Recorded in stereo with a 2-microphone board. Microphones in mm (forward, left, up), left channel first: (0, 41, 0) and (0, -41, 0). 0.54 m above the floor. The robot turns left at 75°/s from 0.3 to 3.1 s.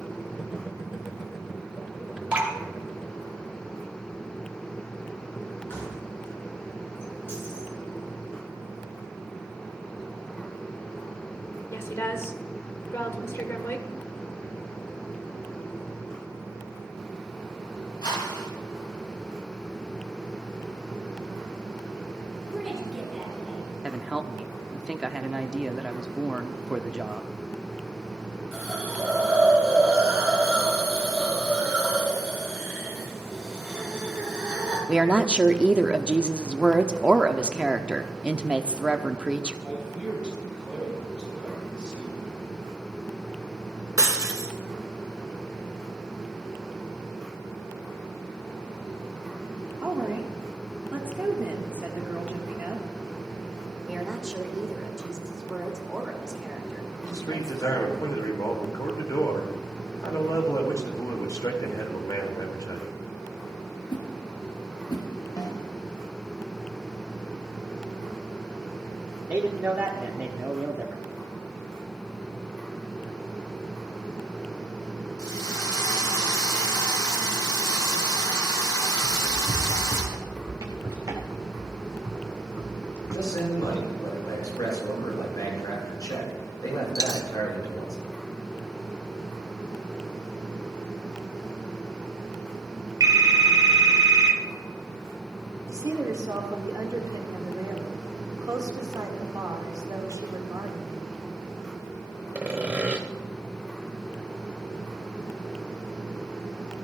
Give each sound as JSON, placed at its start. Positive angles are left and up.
{"t": 2.3, "sound": "dripping", "side_deg": -20, "distance_m": 2.5}
{"t": 5.7, "sound": "keys jangling", "side_deg": 30, "distance_m": 5.0}
{"t": 11.7, "sound": "a woman speaking", "side_deg": 35, "distance_m": 1.3}
{"t": 18.0, "sound": "a whoosh", "side_deg": 65, "distance_m": 5.0}
{"t": 22.5, "sound": "a woman speaking", "side_deg": 5, "distance_m": 5.0}
{"t": 23.8, "sound": "a woman speaking", "side_deg": -10, "distance_m": 0.6}
{"t": 28.5, "sound": "a hiss", "side_deg": -5, "distance_m": 6.5}
{"t": 34.9, "sound": "a woman speaking", "side_deg": -15, "distance_m": 0.6}
{"t": 39.6, "sound": "a man speaking", "side_deg": -10, "distance_m": 3.0}
{"t": 44.0, "sound": "breaking glass", "side_deg": -45, "distance_m": 3.5}
{"t": 49.8, "sound": "a woman speaking", "side_deg": -25, "distance_m": 1.4}
{"t": 53.9, "sound": "a woman speaking", "side_deg": -10, "distance_m": 1.7}
{"t": 57.0, "sound": "a man speaking", "side_deg": 55, "distance_m": 2.0}
{"t": 63.9, "sound": "a whoosh", "side_deg": 65, "distance_m": 2.0}
{"t": 65.4, "sound": "a snare drum", "side_deg": 65, "distance_m": 1.9}
{"t": 69.3, "sound": "a man speaking", "side_deg": -25, "distance_m": 0.8}
{"t": 75.2, "sound": "a drill", "side_deg": 60, "distance_m": 6.5}
{"t": 79.0, "sound": "running footsteps", "side_deg": -60, "distance_m": 3.0}
{"t": 83.1, "sound": "a man speaking", "side_deg": 60, "distance_m": 6.0}
{"t": 87.0, "sound": "a dropped coin", "side_deg": -60, "distance_m": 0.8}
{"t": 93.0, "sound": "a phone ringing", "side_deg": -60, "distance_m": 1.4}
{"t": 95.7, "sound": "a woman speaking", "side_deg": -50, "distance_m": 1.8}
{"t": 102.3, "sound": "sawing", "side_deg": -20, "distance_m": 1.1}